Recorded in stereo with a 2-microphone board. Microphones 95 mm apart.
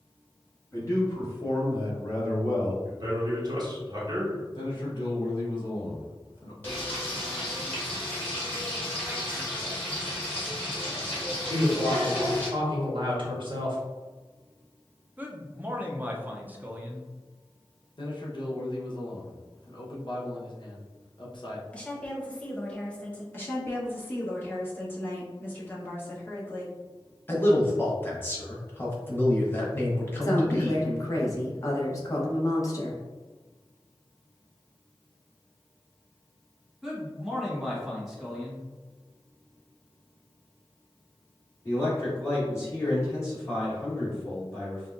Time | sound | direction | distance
0.7 | a man speaking | 35° left (ahead or behind) | 1.3 m
2.8 | a man speaking | 45° right (ahead or behind) | 0.9 m
4.5 | a man speaking | 50° left (ahead or behind) | 1.3 m
6.6 | frying | 20° left (ahead or behind) | 1.9 m
11.5 | a woman speaking | 60° right (ahead or behind) | 1.1 m
15.2 | a man speaking | 20° right (ahead or behind) | 0.6 m
18.0 | a man speaking | 55° left (ahead or behind) | 1.0 m
21.7 | a woman speaking | 15° left (ahead or behind) | 0.9 m
23.3 | a woman speaking | 20° left (ahead or behind) | 1.1 m
27.3 | a man speaking | 25° left (ahead or behind) | 1.0 m
30.2 | a woman speaking | 35° left (ahead or behind) | 0.9 m
36.8 | a man speaking | 5° right (ahead or behind) | 1.2 m
41.6 | a man speaking | 30° left (ahead or behind) | 1.8 m